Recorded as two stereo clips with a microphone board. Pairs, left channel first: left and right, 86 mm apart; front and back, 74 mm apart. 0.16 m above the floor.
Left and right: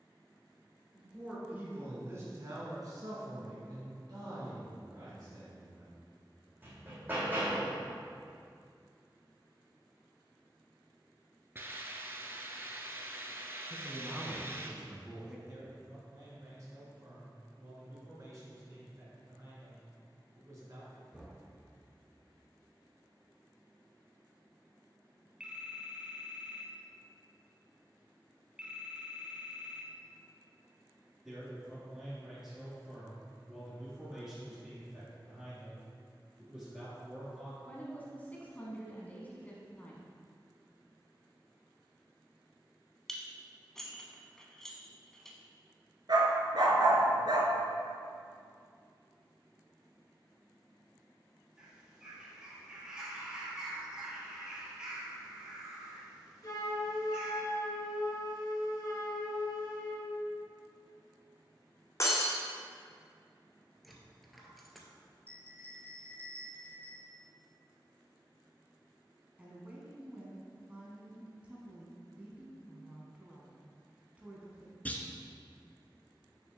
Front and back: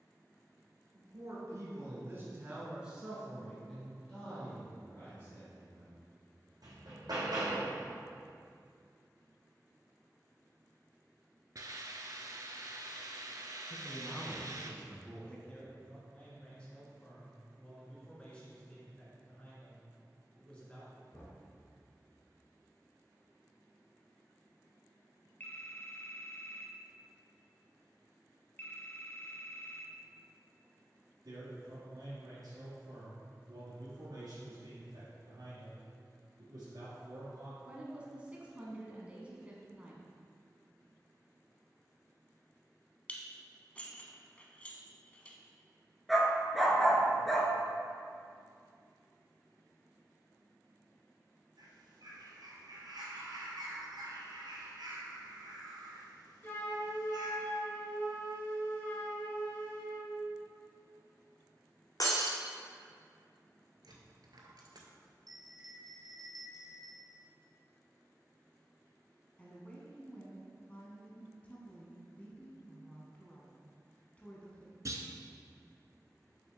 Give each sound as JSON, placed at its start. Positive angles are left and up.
{"t": 0.9, "sound": "a man speaking", "azimuth_deg": -165, "distance_m": 2.5}
{"t": 6.6, "sound": "hammering", "azimuth_deg": -155, "distance_m": 2.0}
{"t": 11.6, "sound": "a hiss", "azimuth_deg": -150, "distance_m": 0.7}
{"t": 13.7, "sound": "a man speaking", "azimuth_deg": -35, "distance_m": 1.0}
{"t": 15.5, "sound": "a man speaking", "azimuth_deg": -70, "distance_m": 2.5}
{"t": 21.1, "sound": "knocking", "azimuth_deg": -15, "distance_m": 1.6}
{"t": 25.4, "sound": "a phone ringing", "azimuth_deg": -25, "distance_m": 0.8}
{"t": 31.2, "sound": "a man speaking", "azimuth_deg": -170, "distance_m": 2.0}
{"t": 37.6, "sound": "a woman speaking", "azimuth_deg": 130, "distance_m": 1.1}
{"t": 43.1, "sound": "dishes clattering", "azimuth_deg": 15, "distance_m": 0.8}
{"t": 46.1, "sound": "a dog barking", "azimuth_deg": -85, "distance_m": 0.9}
{"t": 51.6, "sound": "a bird", "azimuth_deg": -170, "distance_m": 1.4}
{"t": 56.4, "sound": "a flute", "azimuth_deg": 55, "distance_m": 2.0}
{"t": 62.0, "sound": "breaking glass", "azimuth_deg": 35, "distance_m": 1.1}
{"t": 63.8, "sound": "a dropped coin", "azimuth_deg": 180, "distance_m": 0.9}
{"t": 65.3, "sound": "a bell", "azimuth_deg": -155, "distance_m": 1.1}
{"t": 69.4, "sound": "a woman speaking", "azimuth_deg": -40, "distance_m": 1.1}
{"t": 74.8, "sound": "a clunk", "azimuth_deg": 155, "distance_m": 0.6}